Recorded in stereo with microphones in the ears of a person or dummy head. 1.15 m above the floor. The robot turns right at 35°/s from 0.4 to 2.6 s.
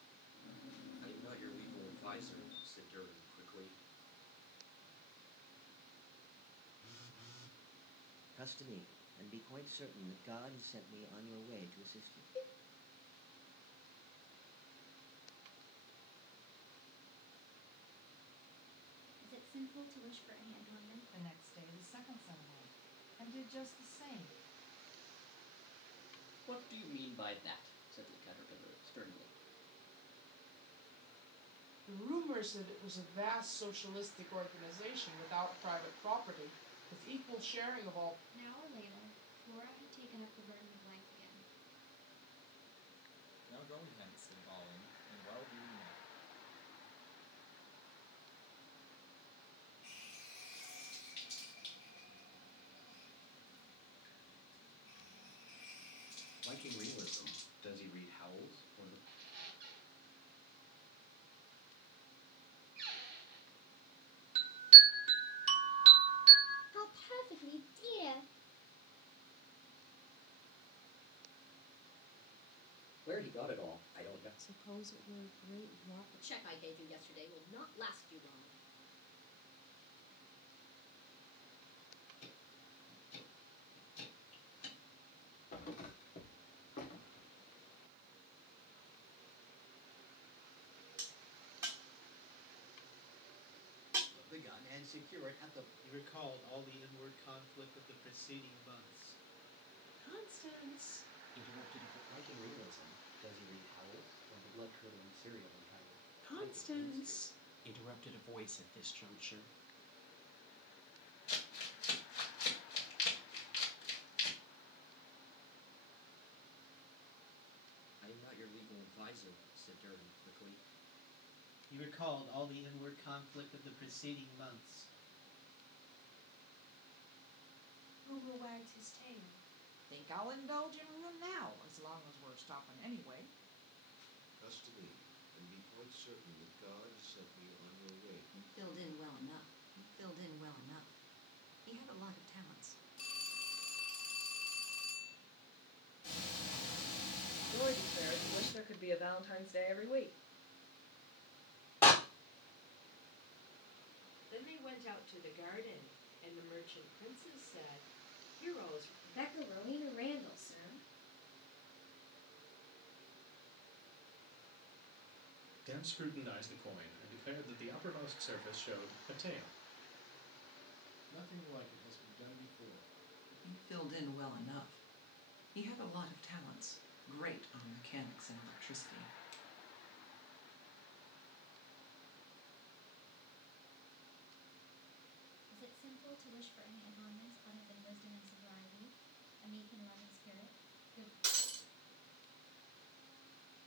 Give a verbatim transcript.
I'm not your legal advisor, said Durin quickly. Trust to me, and be quite certain that God has sent me on your way to assist you. Is it sinful to wish for a hand ornament? The next day, the second son went, and did just the same. What do you mean by that? Said the caterpillar sternly. The rumor said it was a vast socialistic organization without private property, with equal sharing of all... An hour later, Flora had taken up the burden of life again. Now go hence, said Balin, and well do you know. Liking realism, does he read Howells or the... How perfectly dear! Where he got it all, I don't know. Suppose it were a great rock. The check I gave you yesterday will not last you long. The gun and secure it at the... He recalled all the inward conflict of the preceding months. Constance! Interrupted liking realism. Does he read Howells or the blood-curdling serial entitled... Constance! Interrupted a voice at this juncture. I am not your legal advisor, said Durin quickly. He recalled all the inward conflict of the preceding months. Who will wag his tail? Think I'll indulge in one now, as long as we're stopping anyway. Trust to me, and be quite certain that God has sent me on your way. He filled in well enough. He filled in well enough. He had a lot of talents. Roy declared he wished there could be a Valentine's Day every week. Then they went out to the garden, and the merchant princess said, Heroes, Becca Rowena Randall, sir. Dan scrutinized the coin and declared that the uppermost surface showed a tail. Nothing like it has been done before. He filled in well enough. He had a lot of talents, great on mechanics and electricity. Is it simple to wish for any adornments other than wisdom and sobriety, a meek and loving spirit, good...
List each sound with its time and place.
1.0 s a man speaking: 35° left, 1.6 m; by 3.8 s 95° left, 1.6 m
6.8 s a phone buzzing: 15° left (ahead or behind), 1.3 m
8.3 s a man speaking: 10° right (ahead or behind), 0.6 m
12.3 s a cowbell: 25° left (ahead or behind), 0.6 m
19.2 s a woman speaking: 45° right (ahead or behind), 0.9 m
21.1 s a woman speaking: 10° left (ahead or behind), 1.2 m
26.5 s a man speaking: 25° left (ahead or behind), 1.3 m
31.9 s a woman speaking: 30° right (ahead or behind), 1.3 m
38.3 s a woman speaking: 40° right (ahead or behind), 1.7 m
43.5 s a man speaking: 35° left (ahead or behind), 1.2 m
49.8 s a running tap: 55° left (ahead or behind), 1.2 m
56.4 s a man speaking: 75° left (ahead or behind), 2 m
59.1 s a squeak: 50° right (ahead or behind), 1.3 m
64.3 s a chime: 35° right (ahead or behind), 1.1 m
66.7 s a woman speaking: 30° left (ahead or behind), 0.6 m
73.1 s a man speaking: 40° left (ahead or behind), 2.0 m
74.4 s a woman speaking: 25° left (ahead or behind), 0.7 m
76.1 s a woman speaking: 45° left (ahead or behind), 1.7 m
82.2 s ticking: 50° left (ahead or behind), 3 m
85.5 s a thud: 50° left (ahead or behind), 1.2 m
91.0 s a crack: 20° right (ahead or behind), 1.1 m
94.1 s a man speaking: 15° right (ahead or behind), 1.2 m
95.8 s a man speaking: 15° left (ahead or behind), 1.4 m
100.0 s a woman speaking: 10° left (ahead or behind), 1.7 m
102.1 s a man speaking: 40° right (ahead or behind), 1.3 m
106.2 s a woman speaking: 10° left (ahead or behind), 0.7 m
111.3 s crumpling: 45° left (ahead or behind), 2.5 m
118.0 s a man speaking: 45° left (ahead or behind), 0.9 m
121.7 s a man speaking: 70° left (ahead or behind), 1.8 m
128.1 s a woman speaking: 80° left, 2.5 m
129.9 s a woman speaking: 15° right (ahead or behind), 0.6 m
134.4 s a man speaking: 40° right (ahead or behind), 1.2 m
138.3 s a woman speaking: 50° left (ahead or behind), 1.6 m
139.8 s a woman speaking: 75° right (ahead or behind), 0.8 m
143.0 s a phone ringing: 45° left (ahead or behind), 2.5 m
146.0 s ticking: 50° left (ahead or behind), 2.5 m
147.5 s a woman speaking: 50° left (ahead or behind), 0.9 m
151.8 s a door slam: 20° left (ahead or behind), 1.7 m
154.3 s a woman speaking: 65° left (ahead or behind), 1.5 m
159.0 s a woman speaking: 70° left (ahead or behind), 1.5 m
165.7 s a man speaking: 40° right (ahead or behind), 1.3 m
171.1 s a man speaking: 40° left (ahead or behind), 2.5 m
173.4 s a woman speaking: 70° left (ahead or behind), 1.4 m
179.3 s a finger snap: 45° left (ahead or behind), 1.9 m
185.5 s a woman speaking: 25° left (ahead or behind), 1.9 m
191.2 s breaking glass: 35° right (ahead or behind), 1.4 m